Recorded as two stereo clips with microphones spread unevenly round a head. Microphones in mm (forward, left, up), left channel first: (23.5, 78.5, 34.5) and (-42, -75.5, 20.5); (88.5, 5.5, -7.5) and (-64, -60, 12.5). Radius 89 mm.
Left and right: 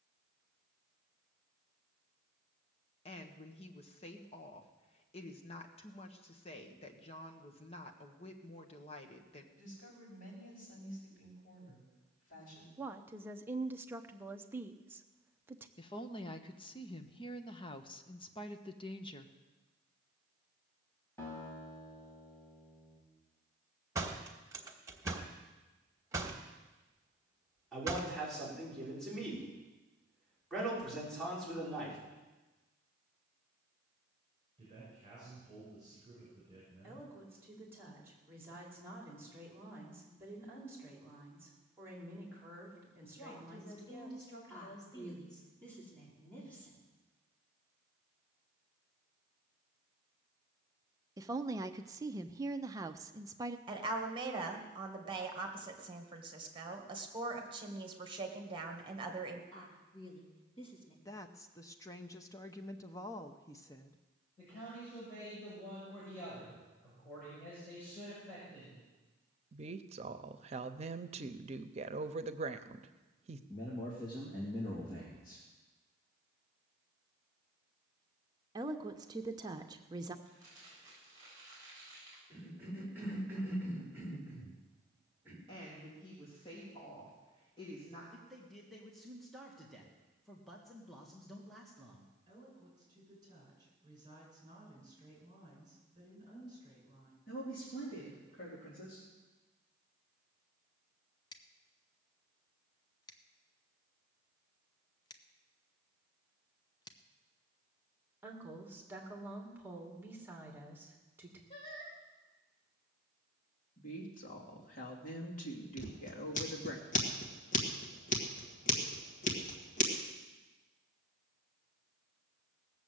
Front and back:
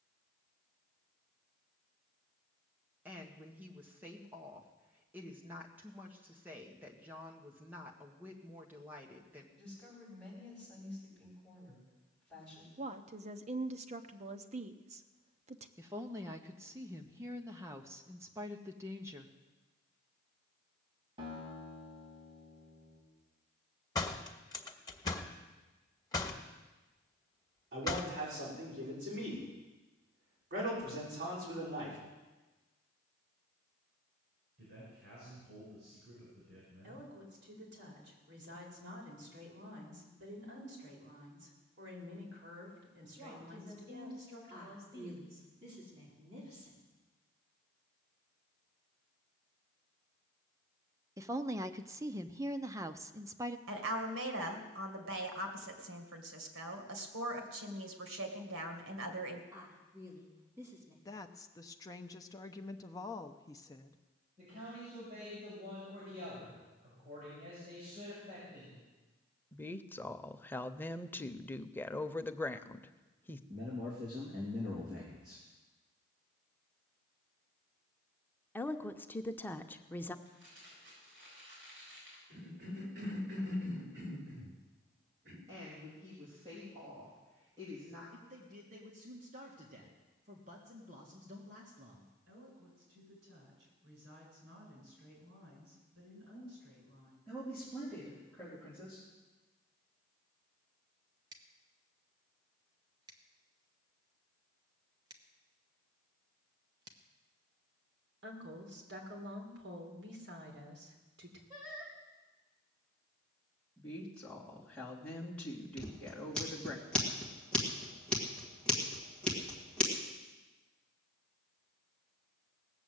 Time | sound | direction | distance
3.0 | a woman speaking | 125° left | 1.5 m
9.6 | a woman speaking | 110° left | 6.5 m
12.8 | a woman speaking | 170° left | 0.8 m
15.8 | a woman speaking | 130° left | 1.0 m
21.2 | a guitar | 140° left | 5 m
23.9 | a door slam | 40° right | 1.2 m
27.7 | a man speaking | 155° left | 6.5 m
34.6 | a man speaking | straight behind | 6 m
36.8 | a woman speaking | 170° left | 4.5 m
43.2 | a woman speaking | 135° left | 7 m
44.5 | a woman speaking | 145° left | 5.5 m
51.2 | a woman speaking | 170° right | 0.5 m
53.7 | a woman speaking | 175° right | 2 m
59.5 | a woman speaking | 125° left | 3.5 m
61.0 | a woman speaking | 80° left | 0.7 m
64.4 | a man speaking | 145° left | 6.5 m
69.5 | a woman speaking | 60° right | 0.7 m
73.5 | a man speaking | 135° left | 2.5 m
78.5 | a woman speaking | 55° right | 0.7 m
80.2 | crumpling | 175° left | 7.5 m
82.3 | a cough | 170° left | 5.5 m
85.5 | a woman speaking | 130° left | 3.5 m
88.1 | a man speaking | 155° left | 1.7 m
92.3 | a woman speaking | straight behind | 8 m
97.3 | a man speaking | 110° left | 4 m
101.3 | scissors | 135° left | 0.9 m
108.2 | a woman speaking | 170° left | 3 m
111.5 | singing | 125° left | 3 m
113.8 | a woman speaking | 110° left | 2.5 m
115.8 | scissors | 110° left | 1.8 m